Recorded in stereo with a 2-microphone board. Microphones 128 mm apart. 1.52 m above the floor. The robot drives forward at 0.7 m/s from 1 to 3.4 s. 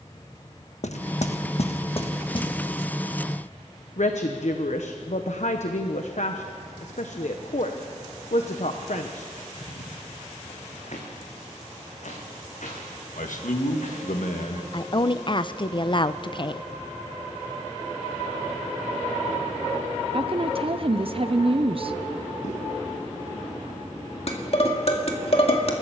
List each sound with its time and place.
0.8 s knocking: 65° left (ahead or behind), 1.0 m; by 2.6 s 35° left (ahead or behind), 1.5 m
4.0 s a woman speaking: 65° left (ahead or behind), 1.0 m
9.5 s footsteps: 55° left (ahead or behind), 3 m; by 14.1 s 70° left (ahead or behind), 5.5 m
13.2 s a man speaking: 80° left, 1.7 m
14.7 s a woman speaking: 40° left (ahead or behind), 0.5 m
20.1 s a woman speaking: 45° right (ahead or behind), 0.6 m
22.4 s a zipper: 80° left, 4.5 m
24.3 s dishes clattering: 50° left (ahead or behind), 2 m